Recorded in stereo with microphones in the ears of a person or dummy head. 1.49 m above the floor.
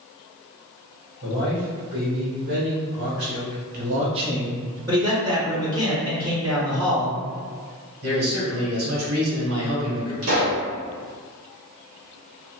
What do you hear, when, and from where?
1.2 s a man speaking: 80° right, 1.9 m; by 4.7 s 5° right (ahead or behind), 0.5 m
4.9 s a man speaking: 20° right (ahead or behind), 1.4 m
8.0 s a man speaking: 75° right (ahead or behind), 1.9 m
10.2 s a pop: 65° right (ahead or behind), 1.3 m